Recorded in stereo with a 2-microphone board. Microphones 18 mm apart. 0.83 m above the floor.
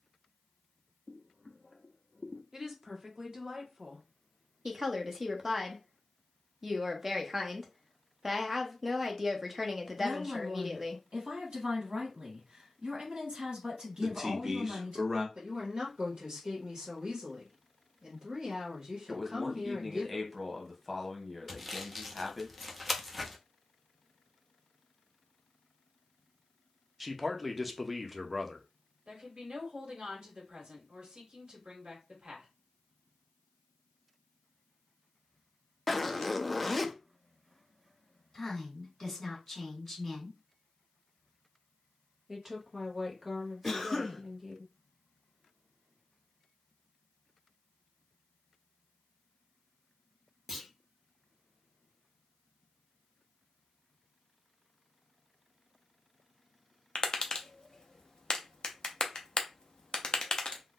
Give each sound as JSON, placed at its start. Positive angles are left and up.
{"t": 1.1, "sound": "boiling", "side_deg": 5, "distance_m": 0.6}
{"t": 2.5, "sound": "a woman speaking", "side_deg": -35, "distance_m": 1.0}
{"t": 4.7, "sound": "a woman speaking", "side_deg": -20, "distance_m": 0.7}
{"t": 10.0, "sound": "a woman speaking", "side_deg": -70, "distance_m": 1.9}
{"t": 14.0, "sound": "a man speaking", "side_deg": -40, "distance_m": 1.0}
{"t": 15.3, "sound": "a woman speaking", "side_deg": -45, "distance_m": 1.3}
{"t": 19.1, "sound": "a man speaking", "side_deg": -5, "distance_m": 1.1}
{"t": 21.5, "sound": "sawing", "side_deg": 5, "distance_m": 0.7}
{"t": 27.0, "sound": "a man speaking", "side_deg": -10, "distance_m": 0.6}
{"t": 29.1, "sound": "a woman speaking", "side_deg": -70, "distance_m": 1.6}
{"t": 35.9, "sound": "a zipper", "side_deg": 5, "distance_m": 0.5}
{"t": 38.3, "sound": "a woman speaking", "side_deg": 25, "distance_m": 1.9}
{"t": 42.3, "sound": "a woman speaking", "side_deg": -20, "distance_m": 0.9}
{"t": 43.6, "sound": "a cough", "side_deg": 25, "distance_m": 2.0}
{"t": 50.5, "sound": "a clunk", "side_deg": 0, "distance_m": 1.1}
{"t": 57.0, "sound": "tapping", "side_deg": 70, "distance_m": 0.6}